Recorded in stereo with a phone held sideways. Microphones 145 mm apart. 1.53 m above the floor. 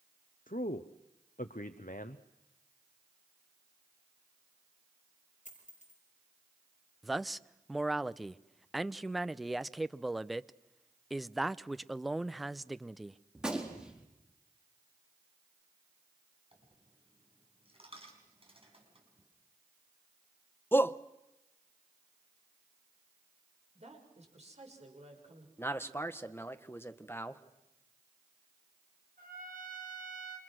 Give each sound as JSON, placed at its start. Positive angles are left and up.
{"t": 0.5, "sound": "a man speaking", "side_deg": 70, "distance_m": 0.9}
{"t": 5.5, "sound": "a dropped coin", "side_deg": 55, "distance_m": 6.5}
{"t": 7.0, "sound": "a man speaking", "side_deg": 0, "distance_m": 0.7}
{"t": 13.3, "sound": "a gunshot", "side_deg": -5, "distance_m": 4.0}
{"t": 16.5, "sound": "a dropped coin", "side_deg": -40, "distance_m": 6.0}
{"t": 20.7, "sound": "a shout", "side_deg": 15, "distance_m": 0.8}
{"t": 23.8, "sound": "a woman speaking", "side_deg": -50, "distance_m": 6.0}
{"t": 25.6, "sound": "a man speaking", "side_deg": 15, "distance_m": 1.6}
{"t": 29.2, "sound": "a trumpet", "side_deg": -75, "distance_m": 5.5}